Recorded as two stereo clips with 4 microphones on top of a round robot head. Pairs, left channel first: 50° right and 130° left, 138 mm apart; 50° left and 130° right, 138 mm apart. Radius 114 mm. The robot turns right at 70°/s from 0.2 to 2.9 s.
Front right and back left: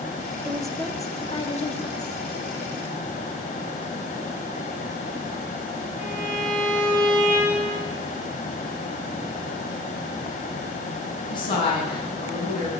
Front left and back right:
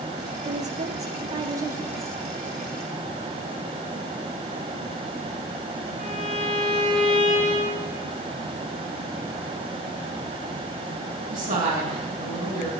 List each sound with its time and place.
0.5 s a woman speaking: 150° right, 1.6 m; by 2.2 s 30° right, 1.6 m
6.0 s a violin: 155° right, 4.5 m
11.3 s a woman speaking: 105° right, 4.5 m